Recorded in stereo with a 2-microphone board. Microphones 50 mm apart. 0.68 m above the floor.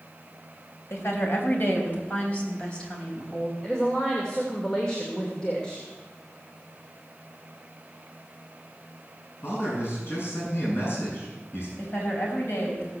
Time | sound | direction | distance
0.9 | a woman speaking | 60° left (ahead or behind) | 4 m
3.6 | a woman speaking | 15° left (ahead or behind) | 2.5 m
9.4 | a man speaking | 50° left (ahead or behind) | 7 m
11.8 | a woman speaking | 55° left (ahead or behind) | 5 m